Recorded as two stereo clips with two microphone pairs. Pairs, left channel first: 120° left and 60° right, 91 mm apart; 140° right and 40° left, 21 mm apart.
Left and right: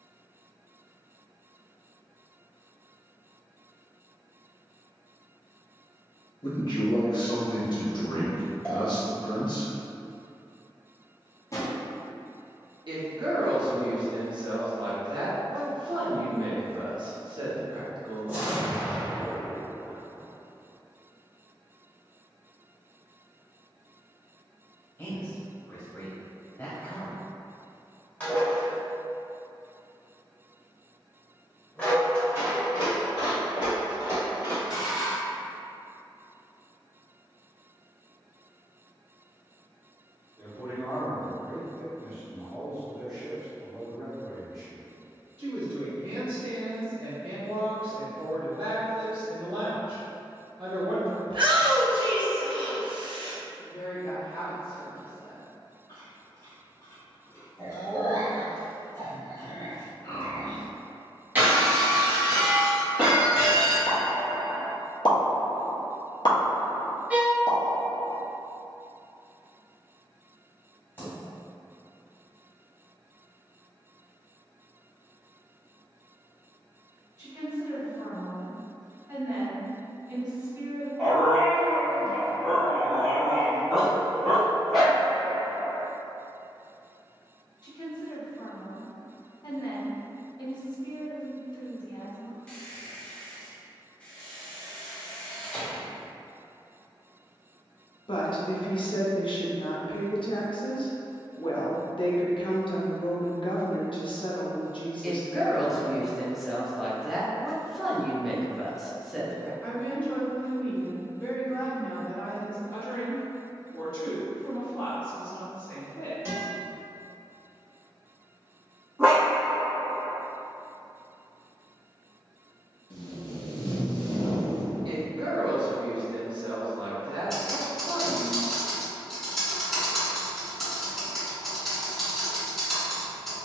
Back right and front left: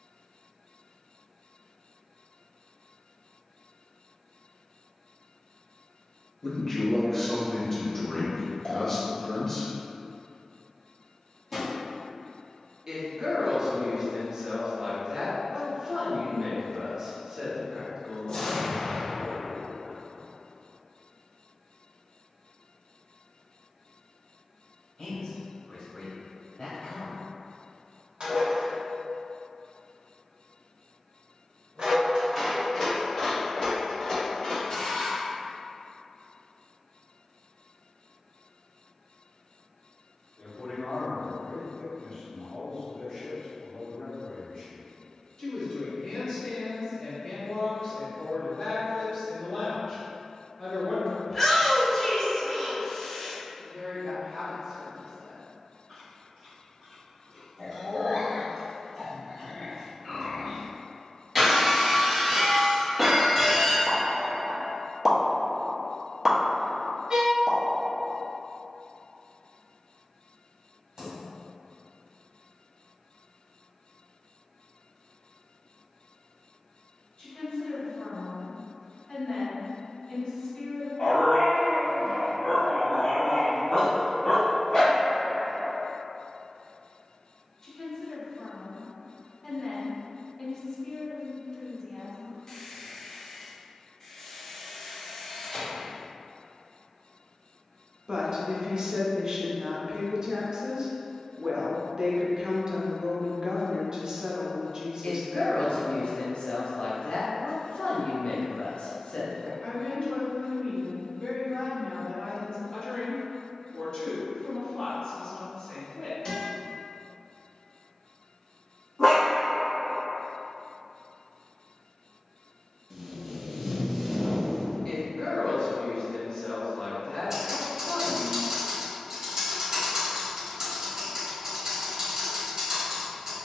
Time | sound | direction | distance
6.4 | a man speaking | 155° left | 1.0 m
8.6 | a pop | 165° right | 1.1 m
11.5 | a drawer | 140° left | 0.9 m
12.9 | a woman speaking | 25° right | 0.9 m
18.3 | an explosion | 125° right | 0.9 m
25.0 | a man speaking | 175° right | 1.6 m
28.2 | dishes clattering | 50° left | 1.0 m
32.4 | running footsteps | 60° right | 1.9 m
34.7 | dishes clattering | 140° right | 1.7 m
40.4 | a man speaking | 150° right | 1.2 m
45.4 | a woman speaking | 90° right | 1.0 m
51.3 | a shout | 75° right | 0.8 m
53.6 | a woman speaking | 90° left | 0.9 m
55.9 | chewing | 150° left | 1.5 m
61.4 | breaking glass | 40° right | 0.9 m
63.9 | a pop | 110° left | 0.7 m
67.1 | a violin | 5° left | 0.5 m
71.0 | a dropped coin | 70° left | 1.7 m
77.2 | a woman speaking | 105° right | 1.9 m
81.0 | a dog barking | 145° right | 1.7 m
87.6 | a woman speaking | 155° left | 0.8 m
92.5 | a squeak | 170° right | 0.7 m
98.1 | a woman speaking | 95° left | 0.6 m
105.0 | a woman speaking | 150° right | 0.6 m
109.6 | a woman speaking | 165° right | 1.1 m
112.7 | a woman speaking | 170° left | 1.4 m
116.2 | a guitar | 105° right | 1.9 m
119.0 | a dog barking | 100° right | 1.1 m
122.9 | tape being pulled | 115° left | 0.7 m
124.8 | a woman speaking | 95° right | 0.9 m
127.3 | typing on a keyboard | 40° left | 1.2 m